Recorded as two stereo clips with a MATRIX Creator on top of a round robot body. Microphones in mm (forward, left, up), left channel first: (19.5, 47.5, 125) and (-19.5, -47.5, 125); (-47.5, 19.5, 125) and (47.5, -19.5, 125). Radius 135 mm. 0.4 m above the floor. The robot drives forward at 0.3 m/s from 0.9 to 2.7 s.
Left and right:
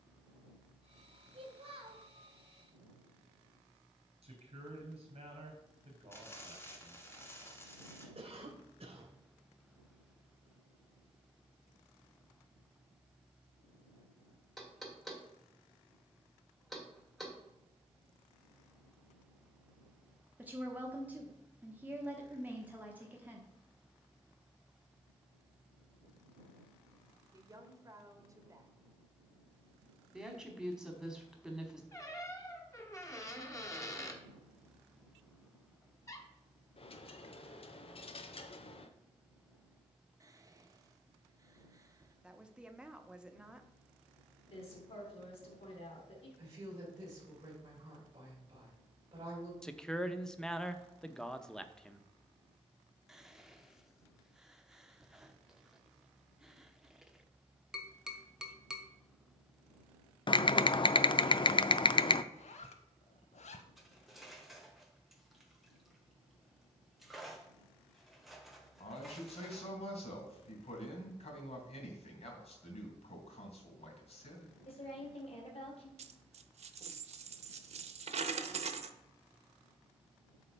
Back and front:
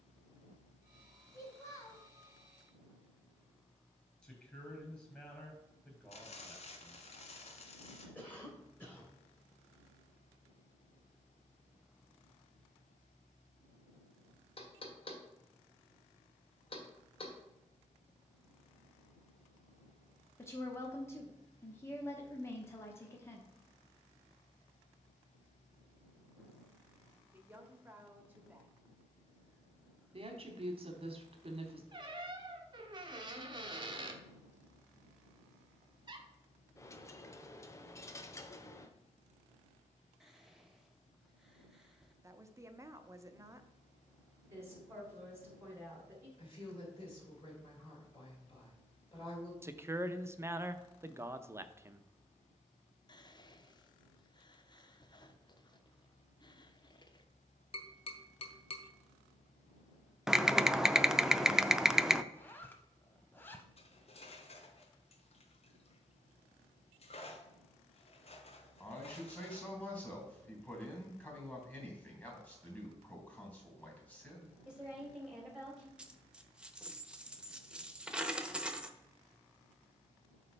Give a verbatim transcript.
Secure in this manner the God action. But you are welcome too, and here let it remain till I take it hence. The Jungfrau to bed. The attributes of this beneficent. That was the amount, was it not? It is superfluous to point out that I feel that this will break my heart by and by, but I will. Secured in this manner, the gods left him. I should say so myself, he put in, cutting off anything else the new proconsul might have said. Is there anything Annabelle can...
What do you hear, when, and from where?
1.3 s a child speaking: 145° right, 2.0 m
4.2 s a man speaking: 125° right, 4 m
6.1 s frying: 135° left, 1.5 m
8.2 s a cough: 130° right, 3 m
14.6 s knocking: 155° left, 1.7 m
20.4 s a woman speaking: 170° right, 1.3 m
27.3 s a woman speaking: 85° right, 1.6 m
30.1 s a woman speaking: 20° right, 1.4 m
31.9 s a squeak: 10° left, 1.4 m
36.8 s a dropped coin: 95° left, 0.7 m
40.2 s whispering: 105° right, 0.9 m
42.2 s a woman speaking: 40° right, 1.0 m
44.5 s a woman speaking: 40° left, 3.5 m
46.4 s a woman speaking: 160° right, 4 m
49.6 s a man speaking: 10° right, 0.8 m
53.1 s whispering: 165° left, 1.0 m
57.7 s tapping: 165° left, 1.3 m
60.3 s typing on a keyboard: 60° left, 0.5 m
62.3 s a zipper: 85° left, 0.5 m
63.8 s cutlery clinking: 160° left, 1.3 m
68.8 s a man speaking: 80° left, 3 m
74.7 s a woman speaking: 60° left, 3 m
76.0 s a dropped coin: 105° right, 0.7 m